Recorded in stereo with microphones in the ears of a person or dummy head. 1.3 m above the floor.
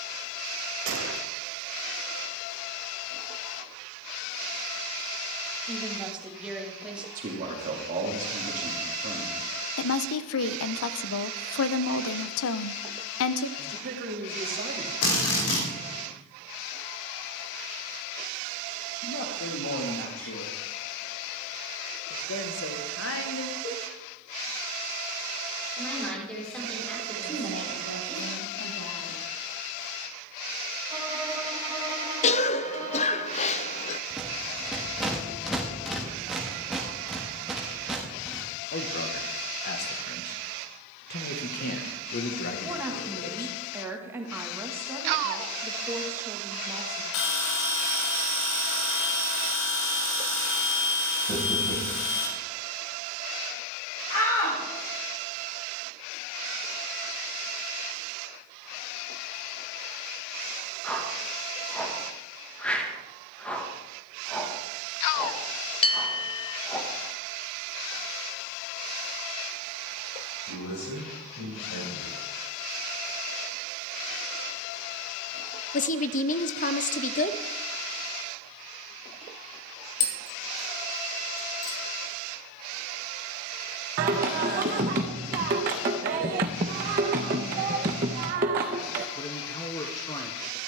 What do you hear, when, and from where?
0.9 s a gunshot: 60° right (ahead or behind), 0.7 m
5.7 s a woman speaking: 5° right (ahead or behind), 1.7 m
7.2 s a man speaking: 45° right (ahead or behind), 2.0 m
9.8 s a woman speaking: 75° left (ahead or behind), 0.6 m
13.6 s a man speaking: 50° right (ahead or behind), 2 m
15.0 s a drill: 75° left (ahead or behind), 3 m
19.0 s a man speaking: 65° left (ahead or behind), 1.7 m
22.1 s a woman speaking: 75° left (ahead or behind), 1.2 m
23.6 s a cowbell: 45° left (ahead or behind), 5 m
25.7 s a woman speaking: 10° left (ahead or behind), 4.5 m
27.2 s a woman speaking: 90° left, 5 m
30.9 s a violin: 25° right (ahead or behind), 1.7 m
32.2 s a cough: 40° left (ahead or behind), 0.5 m
34.1 s a rattle: centre (ahead or behind), 1.2 m
38.7 s a man speaking: 50° left (ahead or behind), 1.4 m
42.6 s a woman speaking: 10° right (ahead or behind), 1.6 m
47.1 s a bell: 65° left (ahead or behind), 2 m
51.3 s knocking: 40° left (ahead or behind), 4.5 m
54.1 s a shout: 40° left (ahead or behind), 2.5 m
60.8 s a whoosh: 10° left (ahead or behind), 1.6 m
65.8 s a bell: 30° left (ahead or behind), 0.6 m
70.5 s a man speaking: 85° left, 5.5 m
75.7 s a woman speaking: 40° left (ahead or behind), 0.6 m
80.0 s tapping: 50° left (ahead or behind), 2 m
84.0 s singing: 30° right (ahead or behind), 0.5 m
89.2 s a man speaking: 25° left (ahead or behind), 1.0 m